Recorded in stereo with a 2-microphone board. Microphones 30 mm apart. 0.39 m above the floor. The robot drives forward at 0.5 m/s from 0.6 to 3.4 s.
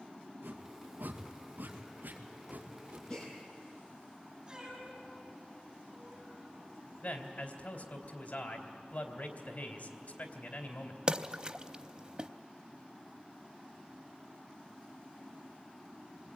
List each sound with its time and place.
0.4 s a whoosh: 85° right, 3 m; by 3.0 s 65° right (ahead or behind), 3 m
3.1 s a gasp: 35° left (ahead or behind), 5.5 m
4.5 s a cat meowing: 20° right (ahead or behind), 8 m
7.0 s a man speaking: 60° left (ahead or behind), 2.5 m
11.1 s a splash: 30° right (ahead or behind), 0.7 m